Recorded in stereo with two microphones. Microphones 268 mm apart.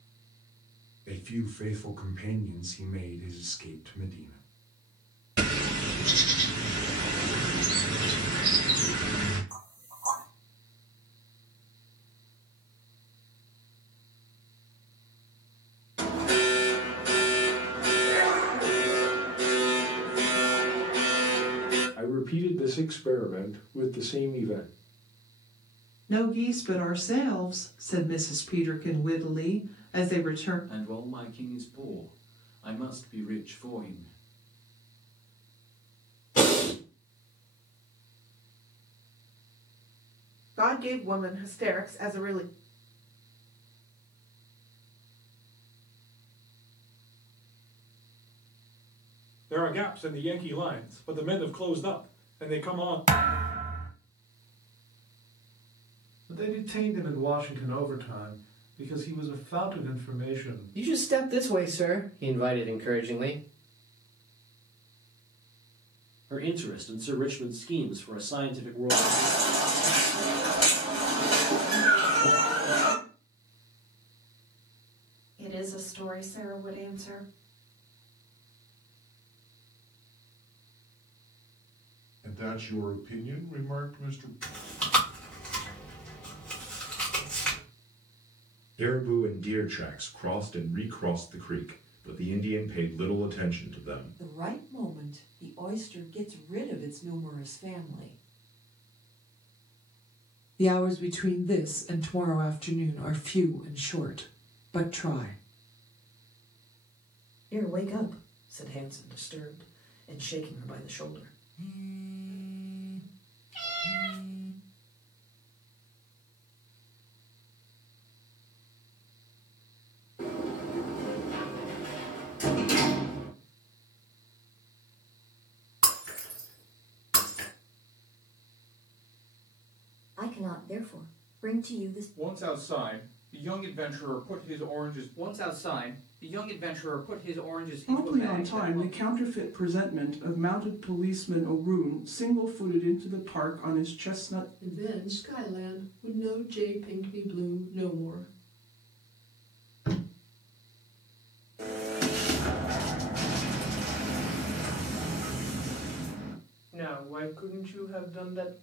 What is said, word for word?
A few faithful companions, he made his escape to Medina. I repeated this experiment with the same event. No geese but ourselves, said Missus Peterkin wittily, as they returned. And while my king is poor, I must be rich for him. God gave women hysterics as a relief. There are gaps in the Yankee lines, but the men have closed up, and they come on. But they detained him in Washington overtime because he was a fount of information. You just step this way, sir, he invited encouragingly. Her interest in Sir Richmond's schemes for a scientific world... It is a story, Sarah would answer. And that's your opinion, remarked Mister Caribou and deer tracks crossed and recrossed the creek, but the Indian paid little attention to them. At the right moment, the oyster gets rid of its numerous family. The hours between this and tomorrow afternoon are few and short, but try. Here, wake up, said Hansen, disturbed, and shaking her by the shoulder. I cannot, therefore, bring to you this... Once outside, the young adventurer put his oranges... Once outside, the young adventurer put his oranges into a bag... Promptly on time, the counterfeit presentment of mounted policeman O'Roon single-footed into the park on his chestnut... And then Skyland would know J. Pinkney Bloom no more. Now, why couldn't you have done that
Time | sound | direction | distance
1.1 | a man speaking | 45° right (ahead or behind) | 1.8 m
5.4 | a bird | 65° right (ahead or behind) | 1.6 m
9.5 | knocking | 30° right (ahead or behind) | 0.7 m
16.0 | an alarm | 45° right (ahead or behind) | 0.9 m
22.0 | a man speaking | 15° left (ahead or behind) | 0.8 m
26.1 | a woman speaking | 45° left (ahead or behind) | 1.0 m
30.7 | a man speaking | 5° left (ahead or behind) | 1.1 m
36.4 | breathing | 30° left (ahead or behind) | 1.1 m
40.6 | a woman speaking | 40° right (ahead or behind) | 1.0 m
49.5 | a man speaking | 10° left (ahead or behind) | 0.8 m
53.1 | a thud | 30° right (ahead or behind) | 1.0 m
56.3 | a man speaking | 55° right (ahead or behind) | 1.5 m
60.8 | a man speaking | 40° right (ahead or behind) | 1.0 m
66.3 | a man speaking | 20° right (ahead or behind) | 0.7 m
68.9 | a baby crying | 60° right (ahead or behind) | 1.6 m
75.4 | a woman speaking | 45° right (ahead or behind) | 1.9 m
82.2 | a man speaking | 35° right (ahead or behind) | 1.9 m
84.4 | chewing | 5° left (ahead or behind) | 1.4 m
88.8 | a man speaking | 45° right (ahead or behind) | 1.9 m
94.2 | a woman speaking | 20° right (ahead or behind) | 1.3 m
100.6 | a woman speaking | 20° left (ahead or behind) | 0.7 m
107.5 | a man speaking | 10° left (ahead or behind) | 0.9 m
111.6 | a phone buzzing | 30° left (ahead or behind) | 0.7 m
113.5 | a cat meowing | 25° left (ahead or behind) | 1.0 m
120.2 | a sliding door | 30° left (ahead or behind) | 1.1 m
125.8 | breaking glass | 50° right (ahead or behind) | 1.7 m
130.2 | a woman speaking | 10° right (ahead or behind) | 1.3 m
132.2 | a man speaking | 30° right (ahead or behind) | 1.2 m
135.2 | a man speaking | 30° left (ahead or behind) | 1.0 m
137.9 | a woman speaking | 50° right (ahead or behind) | 1.2 m
144.6 | a woman speaking | 40° right (ahead or behind) | 1.6 m
149.9 | tape being pulled | 45° left (ahead or behind) | 0.9 m
151.6 | an explosion | 35° right (ahead or behind) | 1.3 m
156.7 | a woman speaking | 5° left (ahead or behind) | 1.2 m